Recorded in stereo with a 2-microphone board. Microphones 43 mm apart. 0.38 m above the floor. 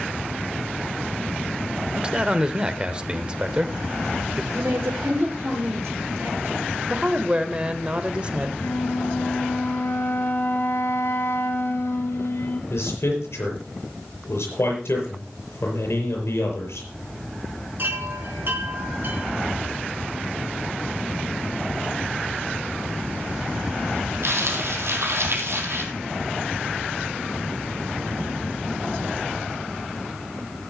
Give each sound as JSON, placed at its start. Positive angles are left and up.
{"t": 1.9, "sound": "a man speaking", "side_deg": -20, "distance_m": 0.9}
{"t": 4.5, "sound": "a woman speaking", "side_deg": -75, "distance_m": 6.5}
{"t": 6.9, "sound": "a woman speaking", "side_deg": -25, "distance_m": 1.0}
{"t": 8.6, "sound": "a flute", "side_deg": 70, "distance_m": 2.5}
{"t": 12.7, "sound": "a man speaking", "side_deg": 75, "distance_m": 7.0}
{"t": 17.8, "sound": "a chime", "side_deg": -55, "distance_m": 4.0}
{"t": 24.2, "sound": "crumpling", "side_deg": -75, "distance_m": 2.5}